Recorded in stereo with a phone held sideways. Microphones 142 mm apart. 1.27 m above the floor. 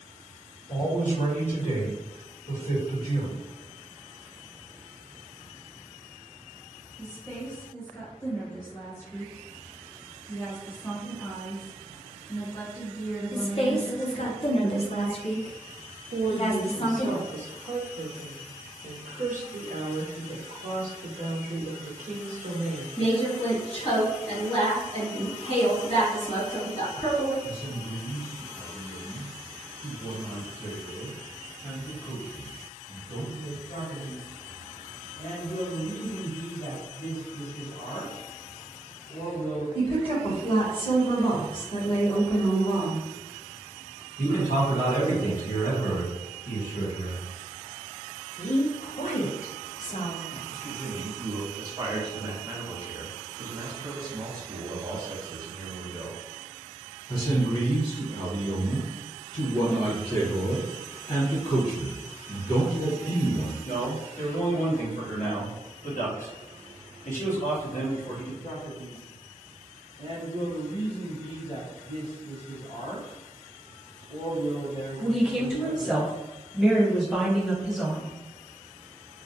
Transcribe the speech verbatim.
All was ready today, the fifth of June. His face has got thinner this last week. He has the sunken eyes, neglected beard. His face has got thinner this last week. He has the sunken eyes. Heartbroken and cursed the hour he had crossed the boundary of the king's domain. Major Flint choked and laughed and inhaled tobacco smoke till he got purple. And will the reason be that this is his art? Or will... He picked up a flat silver box that lay open on the wall. You can talk about everything to your emperor, he assured her. Be quiet, Solomon. You aspired to the mathematical chair, was master of a small school of all sexes near Rio. I send greetings to Aliona, to One-Eyed Kedor, and to Coachman. Don't let anyone... No, there was only one thing for her now, the ducks. And she was off to them before he could drop her. And will the reason be that this is his art? Or will there... When he came to himself, Mary was binding up his arm.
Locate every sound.
0.7 s a man speaking: 60° left (ahead or behind), 1.2 m
7.0 s a woman speaking: 25° left (ahead or behind), 0.9 m
13.3 s a woman speaking: 50° left (ahead or behind), 0.5 m
16.1 s a woman speaking: 70° right (ahead or behind), 0.6 m
23.0 s a woman speaking: 45° left (ahead or behind), 1.3 m
27.4 s a man speaking: 10° right (ahead or behind), 0.8 m
33.7 s a man speaking: 55° left (ahead or behind), 1.3 m
39.8 s a woman speaking: 40° left (ahead or behind), 1.0 m
44.2 s a man speaking: 70° left (ahead or behind), 1.3 m
48.4 s a woman speaking: 70° left (ahead or behind), 0.5 m
50.5 s a man speaking: 25° right (ahead or behind), 0.6 m
57.1 s a man speaking: 45° left (ahead or behind), 1.3 m
63.6 s a man speaking: 75° left (ahead or behind), 0.9 m
68.4 s a man speaking: 45° left (ahead or behind), 1.0 m
75.0 s a woman speaking: 5° right (ahead or behind), 0.8 m